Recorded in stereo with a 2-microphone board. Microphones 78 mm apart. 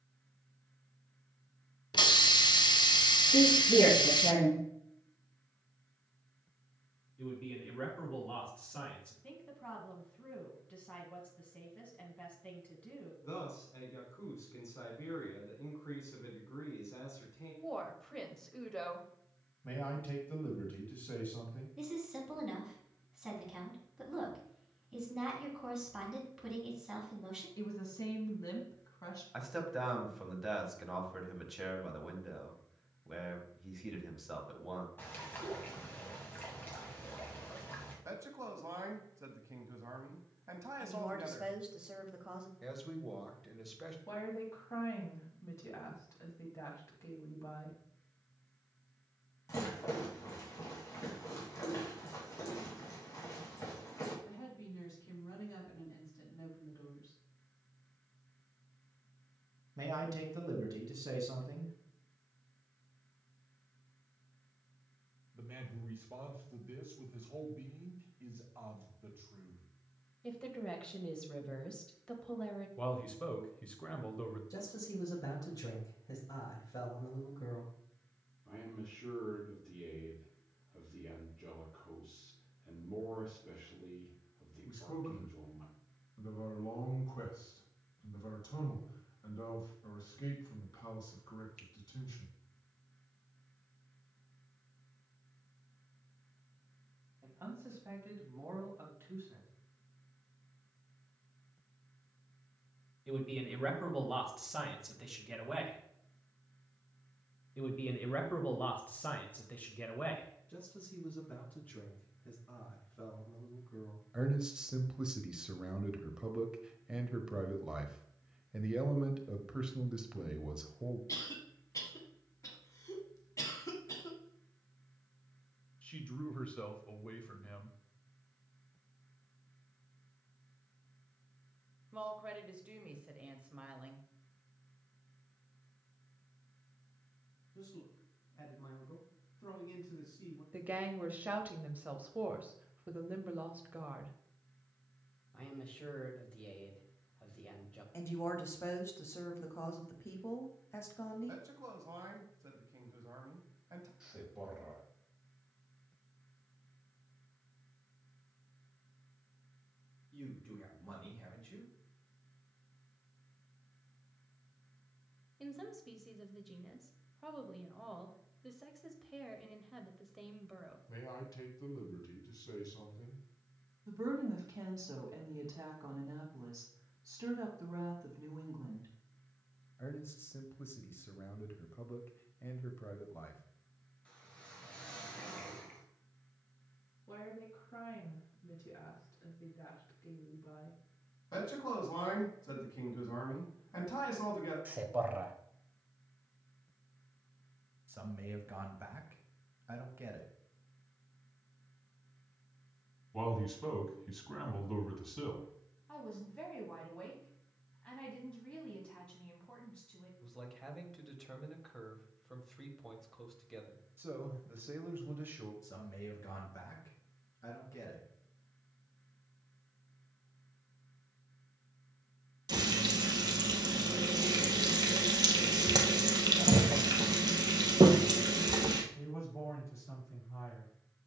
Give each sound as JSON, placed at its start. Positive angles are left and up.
{"t": 1.9, "sound": "a hiss", "side_deg": 75, "distance_m": 0.5}
{"t": 3.3, "sound": "a woman speaking", "side_deg": 60, "distance_m": 3.5}
{"t": 7.2, "sound": "a man speaking", "side_deg": 15, "distance_m": 4.0}
{"t": 9.2, "sound": "a woman speaking", "side_deg": 20, "distance_m": 2.5}
{"t": 13.2, "sound": "a man speaking", "side_deg": 40, "distance_m": 2.0}
{"t": 17.6, "sound": "a woman speaking", "side_deg": 10, "distance_m": 1.1}
{"t": 19.6, "sound": "a man speaking", "side_deg": 25, "distance_m": 2.5}
{"t": 21.8, "sound": "a woman speaking", "side_deg": -5, "distance_m": 3.0}
{"t": 27.6, "sound": "a woman speaking", "side_deg": 55, "distance_m": 2.0}
{"t": 29.3, "sound": "a man speaking", "side_deg": 0, "distance_m": 1.7}
{"t": 35.0, "sound": "a bird", "side_deg": 25, "distance_m": 1.8}
{"t": 38.0, "sound": "a man speaking", "side_deg": -40, "distance_m": 1.5}
{"t": 40.8, "sound": "a woman speaking", "side_deg": -10, "distance_m": 1.4}
{"t": 42.6, "sound": "a man speaking", "side_deg": 0, "distance_m": 1.4}
{"t": 44.1, "sound": "a woman speaking", "side_deg": 40, "distance_m": 2.5}
{"t": 49.5, "sound": "a rattle", "side_deg": 45, "distance_m": 2.5}
{"t": 54.2, "sound": "a woman speaking", "side_deg": 55, "distance_m": 3.5}
{"t": 59.8, "sound": "a man speaking", "side_deg": -55, "distance_m": 2.0}
{"t": 65.3, "sound": "a man speaking", "side_deg": -30, "distance_m": 1.7}
{"t": 70.2, "sound": "a woman speaking", "side_deg": 15, "distance_m": 1.5}
{"t": 72.8, "sound": "a man speaking", "side_deg": 15, "distance_m": 1.0}
{"t": 74.5, "sound": "a man speaking", "side_deg": 60, "distance_m": 3.5}
{"t": 78.5, "sound": "a man speaking", "side_deg": 5, "distance_m": 4.0}
{"t": 84.7, "sound": "a man speaking", "side_deg": 60, "distance_m": 3.0}
{"t": 91.6, "sound": "a finger snap", "side_deg": 15, "distance_m": 1.4}
{"t": 97.2, "sound": "a man speaking", "side_deg": -35, "distance_m": 2.5}
{"t": 103.1, "sound": "a man speaking", "side_deg": 0, "distance_m": 1.8}
{"t": 107.6, "sound": "a man speaking", "side_deg": 25, "distance_m": 0.9}
{"t": 110.5, "sound": "a man speaking", "side_deg": 20, "distance_m": 3.0}
{"t": 114.1, "sound": "a man speaking", "side_deg": -10, "distance_m": 1.0}
{"t": 121.1, "sound": "a cough", "side_deg": 45, "distance_m": 2.0}
{"t": 125.8, "sound": "a man speaking", "side_deg": 20, "distance_m": 1.0}
{"t": 131.9, "sound": "a woman speaking", "side_deg": -15, "distance_m": 1.1}
{"t": 137.6, "sound": "a man speaking", "side_deg": 55, "distance_m": 2.0}
{"t": 140.5, "sound": "a woman speaking", "side_deg": -20, "distance_m": 1.0}
{"t": 145.3, "sound": "a man speaking", "side_deg": 15, "distance_m": 1.6}
{"t": 147.9, "sound": "a woman speaking", "side_deg": 35, "distance_m": 1.2}
{"t": 151.3, "sound": "a man speaking", "side_deg": -45, "distance_m": 1.6}
{"t": 154.0, "sound": "a man speaking", "side_deg": -10, "distance_m": 3.5}
{"t": 160.1, "sound": "a man speaking", "side_deg": 15, "distance_m": 4.5}
{"t": 165.4, "sound": "a woman speaking", "side_deg": 0, "distance_m": 1.1}
{"t": 170.9, "sound": "a man speaking", "side_deg": 55, "distance_m": 1.8}
{"t": 173.9, "sound": "a woman speaking", "side_deg": -45, "distance_m": 2.5}
{"t": 179.8, "sound": "a man speaking", "side_deg": 30, "distance_m": 1.0}
{"t": 184.1, "sound": "a whoosh", "side_deg": 15, "distance_m": 1.9}
{"t": 187.1, "sound": "a woman speaking", "side_deg": 45, "distance_m": 3.5}
{"t": 191.3, "sound": "a man speaking", "side_deg": 60, "distance_m": 3.0}
{"t": 194.7, "sound": "a man speaking", "side_deg": -20, "distance_m": 0.9}
{"t": 197.9, "sound": "a man speaking", "side_deg": -30, "distance_m": 1.3}
{"t": 203.1, "sound": "a man speaking", "side_deg": 5, "distance_m": 2.0}
{"t": 205.9, "sound": "a woman speaking", "side_deg": 15, "distance_m": 1.7}
{"t": 210.2, "sound": "a man speaking", "side_deg": 5, "distance_m": 1.5}
{"t": 214.0, "sound": "a man speaking", "side_deg": -25, "distance_m": 1.2}
{"t": 215.6, "sound": "a man speaking", "side_deg": 45, "distance_m": 3.0}
{"t": 222.5, "sound": "frying", "side_deg": -60, "distance_m": 1.1}
{"t": 228.9, "sound": "a man speaking", "side_deg": 45, "distance_m": 4.0}